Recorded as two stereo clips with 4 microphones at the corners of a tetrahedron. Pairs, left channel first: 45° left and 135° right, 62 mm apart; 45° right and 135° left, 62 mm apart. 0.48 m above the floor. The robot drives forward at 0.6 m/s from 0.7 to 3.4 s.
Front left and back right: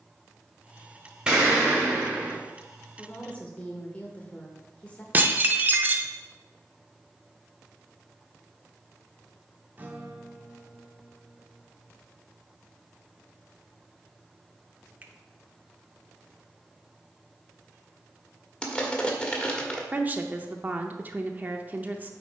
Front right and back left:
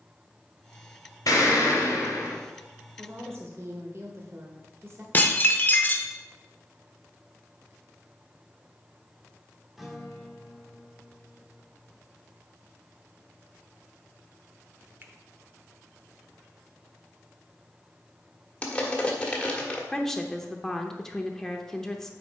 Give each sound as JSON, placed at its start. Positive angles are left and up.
{"t": 1.3, "sound": "an explosion", "azimuth_deg": -60, "distance_m": 4.0}
{"t": 3.0, "sound": "a woman speaking", "azimuth_deg": 95, "distance_m": 1.1}
{"t": 5.1, "sound": "dishes clattering", "azimuth_deg": -90, "distance_m": 0.7}
{"t": 9.8, "sound": "a guitar", "azimuth_deg": -140, "distance_m": 0.9}
{"t": 15.0, "sound": "a finger snap", "azimuth_deg": 175, "distance_m": 0.8}
{"t": 18.6, "sound": "crushing", "azimuth_deg": -10, "distance_m": 1.4}
{"t": 19.9, "sound": "a woman speaking", "azimuth_deg": -120, "distance_m": 0.7}